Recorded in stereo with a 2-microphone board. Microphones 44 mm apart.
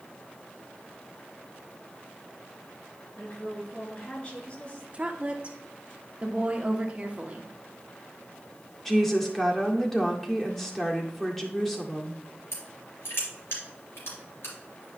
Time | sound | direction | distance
3.2 | a woman speaking | 35° left (ahead or behind) | 5 m
4.9 | a woman speaking | 30° right (ahead or behind) | 1.1 m
8.8 | a woman speaking | 10° left (ahead or behind) | 1.6 m
12.5 | crushing | 70° left (ahead or behind) | 3.5 m